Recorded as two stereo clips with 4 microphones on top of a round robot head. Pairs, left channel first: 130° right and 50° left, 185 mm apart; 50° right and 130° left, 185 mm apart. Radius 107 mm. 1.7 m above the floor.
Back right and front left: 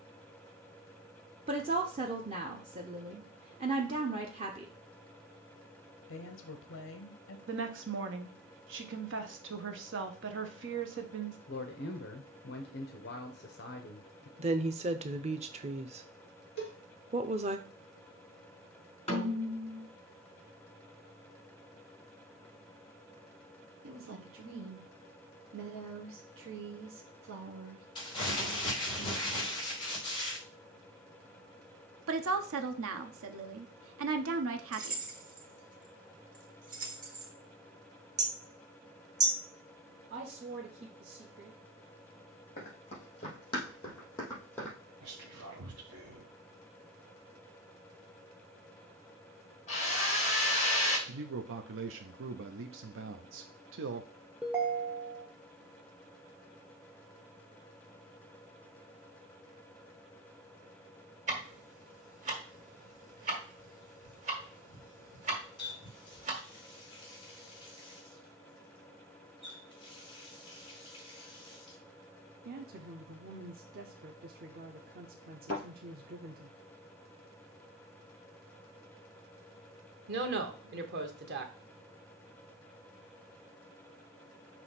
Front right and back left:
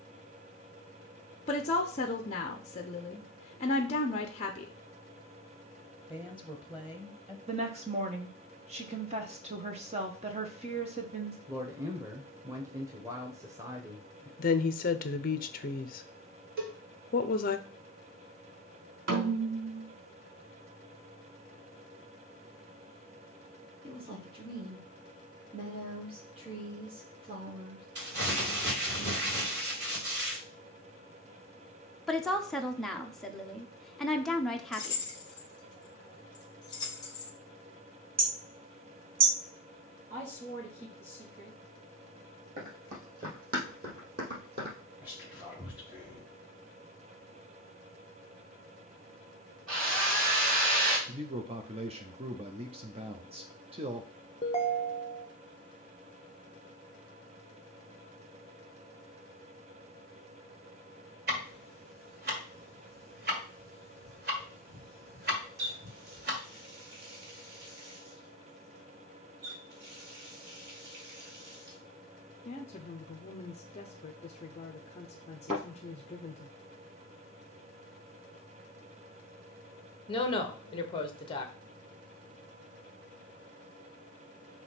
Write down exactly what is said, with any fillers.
"But it's all settled now," said Lily, "and I'm downright happy." Bands were playing, and the next morning she confessed to herself that her fears had been... Lord Amber went into wild society. Then he said to the beech trees, "What was I... It was like a dream. Meadows, trees, flowers. "But it's all settled now," said Lily, "and I'm downright happy." I swore to keep the secret. Mister Fauntleroy. The Negro population grew by leaps and bounds, till... Answer him with a woman's desperate disregard of consequences when she is driven to... No, no, interposed the doctor.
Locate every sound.
1.5 s a woman speaking: straight ahead, 0.6 m
6.1 s a woman speaking: 145° right, 0.8 m
7.5 s a woman speaking: 75° left, 1.2 m
11.5 s a man speaking: 155° right, 0.8 m
14.4 s a woman speaking: 5° right, 0.6 m
16.6 s a cowbell: 170° left, 4 m
19.1 s a snare drum: 170° left, 4 m
23.8 s a woman speaking: 65° left, 1.3 m
27.9 s crumpling: 165° left, 3 m
32.1 s a woman speaking: 40° left, 1.0 m
34.7 s keys jangling: 15° left, 1.2 m
38.2 s hammering: 110° left, 0.7 m
40.1 s a woman speaking: 75° left, 1.6 m
42.6 s running footsteps: straight behind, 4 m; by 44.8 s 145° left, 2.5 m
45.0 s whispering: 50° left, 1.1 m
49.7 s a drill: 175° left, 3 m
51.1 s a man speaking: 70° left, 0.6 m
54.4 s a ringtone: 30° right, 0.6 m
61.3 s ticking: 95° left, 2 m
65.6 s a running tap: 165° left, 2 m
72.5 s a woman speaking: 10° left, 0.7 m
75.5 s a thud: 170° right, 3 m
80.1 s a woman speaking: 15° left, 1.3 m